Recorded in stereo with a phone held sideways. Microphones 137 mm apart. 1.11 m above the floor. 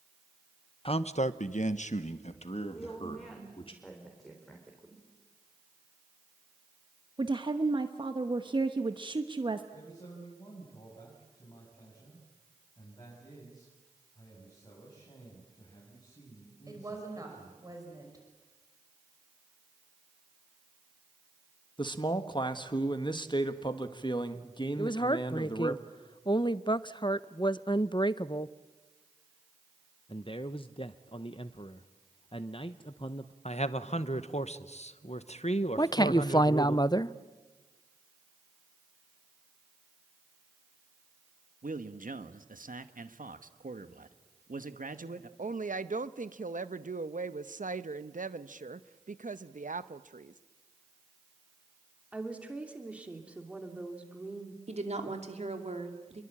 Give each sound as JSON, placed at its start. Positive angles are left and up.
{"t": 0.8, "sound": "a man speaking", "side_deg": 40, "distance_m": 1.0}
{"t": 2.7, "sound": "a woman speaking", "side_deg": 5, "distance_m": 3.5}
{"t": 7.2, "sound": "a woman speaking", "side_deg": -35, "distance_m": 1.0}
{"t": 9.7, "sound": "a man speaking", "side_deg": 30, "distance_m": 7.0}
{"t": 16.7, "sound": "a woman speaking", "side_deg": -25, "distance_m": 5.0}
{"t": 21.8, "sound": "a man speaking", "side_deg": 35, "distance_m": 1.5}
{"t": 24.8, "sound": "a woman speaking", "side_deg": 35, "distance_m": 0.6}
{"t": 30.1, "sound": "a man speaking", "side_deg": 40, "distance_m": 0.7}
{"t": 33.5, "sound": "a man speaking", "side_deg": 55, "distance_m": 1.0}
{"t": 35.8, "sound": "a man speaking", "side_deg": 30, "distance_m": 0.6}
{"t": 41.6, "sound": "a man speaking", "side_deg": -80, "distance_m": 1.3}
{"t": 45.4, "sound": "a woman speaking", "side_deg": -70, "distance_m": 0.8}
{"t": 52.1, "sound": "a woman speaking", "side_deg": -10, "distance_m": 3.0}
{"t": 54.7, "sound": "a woman speaking", "side_deg": -55, "distance_m": 2.5}